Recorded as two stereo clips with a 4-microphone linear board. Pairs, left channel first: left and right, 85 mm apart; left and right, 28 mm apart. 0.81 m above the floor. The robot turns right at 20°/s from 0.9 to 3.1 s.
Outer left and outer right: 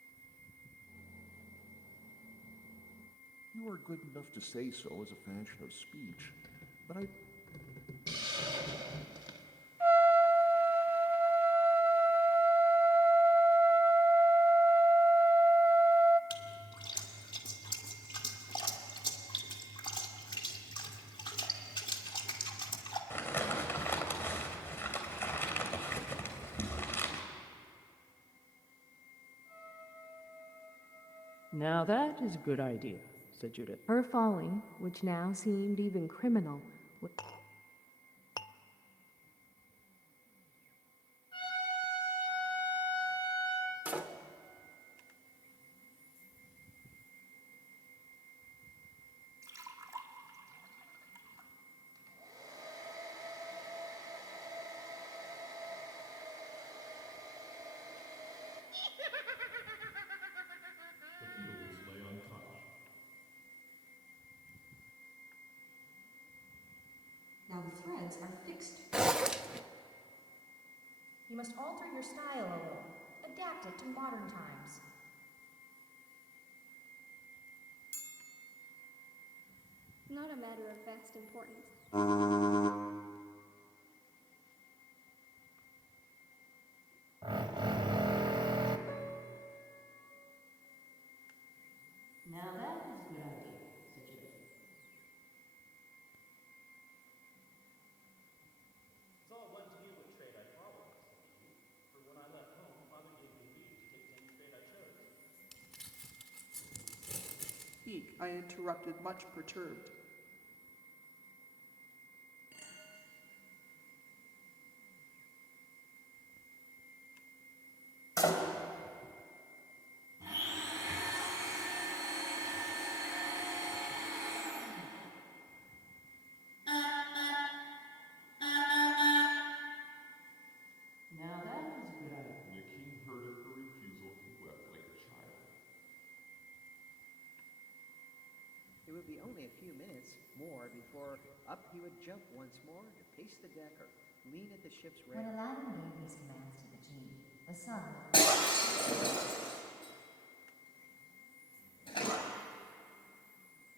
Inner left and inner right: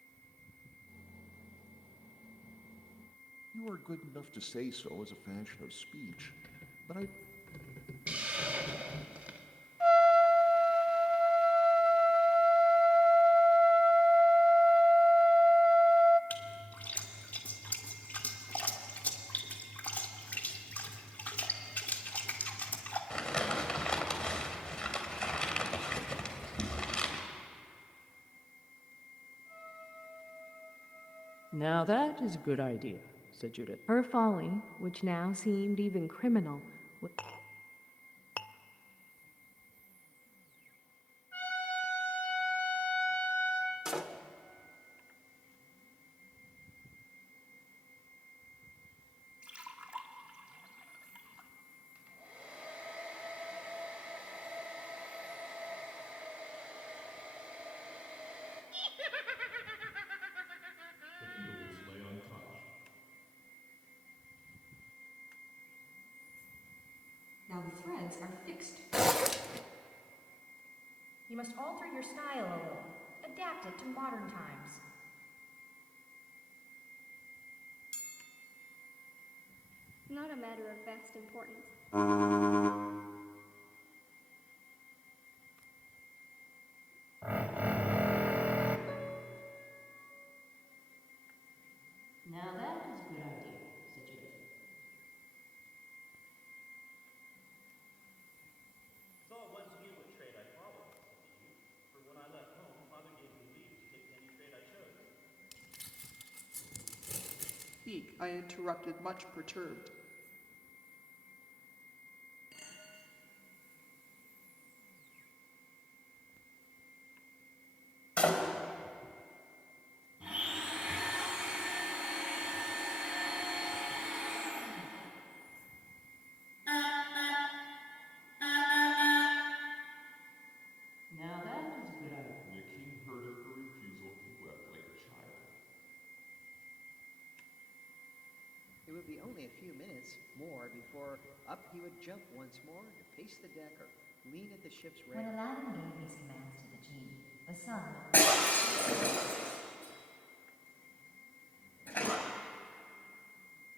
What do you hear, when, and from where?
3.5 s a man speaking: 25° left (ahead or behind), 1.0 m
6.1 s cutlery clinking: 50° left (ahead or behind), 1.5 m
8.1 s a hiss: 60° right (ahead or behind), 1.8 m
9.8 s a trumpet: 25° right (ahead or behind), 0.6 m
16.3 s a splash: 70° left (ahead or behind), 2.5 m
23.1 s crumpling: 25° left (ahead or behind), 3 m
29.4 s a trumpet: 15° right (ahead or behind), 7 m
31.5 s a woman speaking: 20° left (ahead or behind), 0.6 m
33.9 s a woman speaking: 40° left (ahead or behind), 0.6 m
37.2 s a clink: 55° left (ahead or behind), 0.5 m
41.3 s a trumpet: 85° left, 7 m
43.9 s a door slam: 20° right (ahead or behind), 1.5 m
49.4 s a splash: 40° right (ahead or behind), 1.8 m
52.0 s a hair dryer: 50° right (ahead or behind), 4 m
58.7 s laughter: 45° right (ahead or behind), 1.3 m
61.2 s a man speaking: 10° right (ahead or behind), 7 m
67.5 s a woman speaking: 50° right (ahead or behind), 6 m
68.9 s a zipper: 10° right (ahead or behind), 1.0 m
71.3 s a woman speaking: 55° right (ahead or behind), 3 m
77.9 s a chime: 30° left (ahead or behind), 3 m
80.1 s a woman speaking: 65° right (ahead or behind), 1.6 m
81.9 s typing on a keyboard: 75° left (ahead or behind), 1.5 m
87.2 s a drill: 80° right, 1.6 m
88.9 s a piano: 35° left (ahead or behind), 2.5 m
92.2 s a woman speaking: 25° right (ahead or behind), 6 m
99.2 s a man speaking: 60° left (ahead or behind), 4.5 m
105.5 s crumpling: 5° left (ahead or behind), 2.5 m
107.9 s a woman speaking: 30° right (ahead or behind), 1.6 m
112.5 s a clink: 20° right (ahead or behind), 9.5 m
118.2 s a door slam: 45° left (ahead or behind), 3.5 m
120.2 s a blender: 40° right (ahead or behind), 6.5 m
126.7 s a car horn: 75° left (ahead or behind), 6.5 m
131.1 s a woman speaking: 45° right (ahead or behind), 6 m
132.4 s a man speaking: 15° left (ahead or behind), 5.5 m
138.9 s a man speaking: 25° left (ahead or behind), 1.5 m
145.1 s a woman speaking: 40° left (ahead or behind), 4.5 m
148.1 s breaking glass: 85° left, 7 m